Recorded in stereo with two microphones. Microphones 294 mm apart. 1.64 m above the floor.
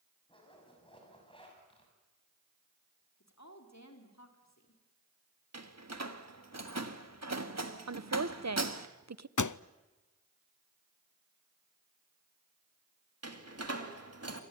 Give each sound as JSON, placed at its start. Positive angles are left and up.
{"t": 0.3, "sound": "a zipper", "side_deg": 15, "distance_m": 6.5}
{"t": 3.2, "sound": "a woman speaking", "side_deg": 60, "distance_m": 4.0}
{"t": 5.5, "sound": "a door slam", "side_deg": -55, "distance_m": 1.5}
{"t": 7.9, "sound": "a woman speaking", "side_deg": -60, "distance_m": 0.8}
{"t": 9.4, "sound": "a pop", "side_deg": 70, "distance_m": 0.6}
{"t": 13.2, "sound": "a door slam", "side_deg": -50, "distance_m": 2.5}